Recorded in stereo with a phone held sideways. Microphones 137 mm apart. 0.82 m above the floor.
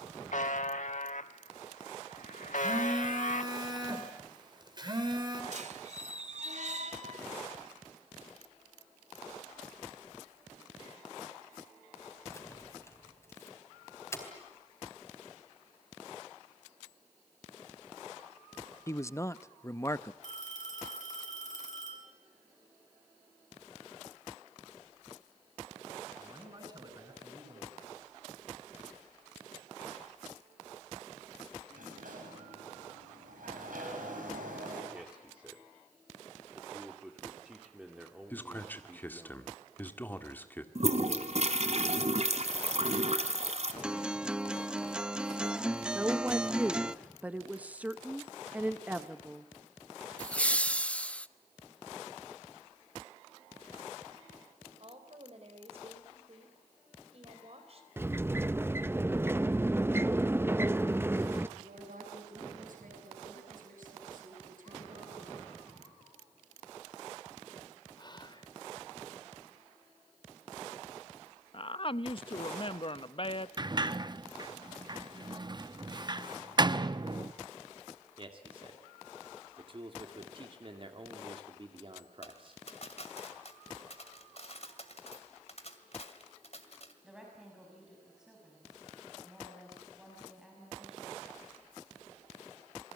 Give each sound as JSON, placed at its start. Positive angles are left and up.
{"t": 0.3, "sound": "a buzzer", "side_deg": 65, "distance_m": 0.9}
{"t": 2.5, "sound": "a phone buzzing", "side_deg": -35, "distance_m": 3.0}
{"t": 5.5, "sound": "a squeak", "side_deg": -60, "distance_m": 1.2}
{"t": 12.3, "sound": "keys jangling", "side_deg": 20, "distance_m": 4.0}
{"t": 18.9, "sound": "a man speaking", "side_deg": 20, "distance_m": 0.6}
{"t": 20.2, "sound": "a phone ringing", "side_deg": 60, "distance_m": 4.0}
{"t": 26.2, "sound": "a man speaking", "side_deg": -30, "distance_m": 7.0}
{"t": 31.7, "sound": "a sliding door", "side_deg": -80, "distance_m": 6.0}
{"t": 34.9, "sound": "a man speaking", "side_deg": -10, "distance_m": 2.0}
{"t": 38.3, "sound": "a man speaking", "side_deg": 15, "distance_m": 1.8}
{"t": 40.8, "sound": "a toilet flushing", "side_deg": -55, "distance_m": 1.6}
{"t": 43.8, "sound": "a guitar", "side_deg": -5, "distance_m": 0.5}
{"t": 46.0, "sound": "a woman speaking", "side_deg": -10, "distance_m": 0.9}
{"t": 50.2, "sound": "laughter", "side_deg": 10, "distance_m": 0.6}
{"t": 54.8, "sound": "a woman speaking", "side_deg": -50, "distance_m": 4.5}
{"t": 58.0, "sound": "a sliding door", "side_deg": -15, "distance_m": 0.5}
{"t": 61.6, "sound": "a woman speaking", "side_deg": -80, "distance_m": 5.5}
{"t": 68.0, "sound": "whispering", "side_deg": 35, "distance_m": 2.5}
{"t": 71.5, "sound": "a woman speaking", "side_deg": 40, "distance_m": 0.6}
{"t": 73.6, "sound": "a sliding door", "side_deg": -30, "distance_m": 0.6}
{"t": 78.2, "sound": "a man speaking", "side_deg": -40, "distance_m": 2.5}
{"t": 82.2, "sound": "a dropped coin", "side_deg": 50, "distance_m": 2.0}
{"t": 87.0, "sound": "a woman speaking", "side_deg": -5, "distance_m": 5.5}